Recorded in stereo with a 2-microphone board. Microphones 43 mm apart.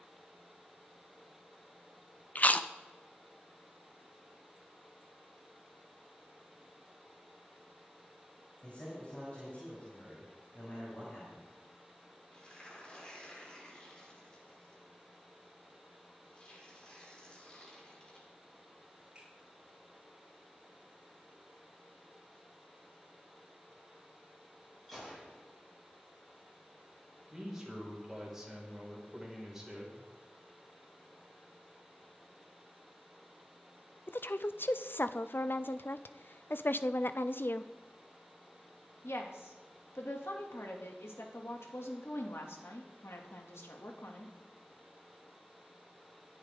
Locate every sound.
2.4 s chewing: 40° left (ahead or behind), 0.6 m
8.6 s a man speaking: 35° left (ahead or behind), 7.5 m
12.3 s tearing paper: 25° left (ahead or behind), 5 m
19.1 s a finger snap: 15° right (ahead or behind), 8 m
24.9 s a gunshot: 5° left (ahead or behind), 6 m
27.3 s a man speaking: 10° right (ahead or behind), 5 m
34.1 s a woman speaking: 55° left (ahead or behind), 0.5 m
39.0 s a woman speaking: 75° left (ahead or behind), 2.5 m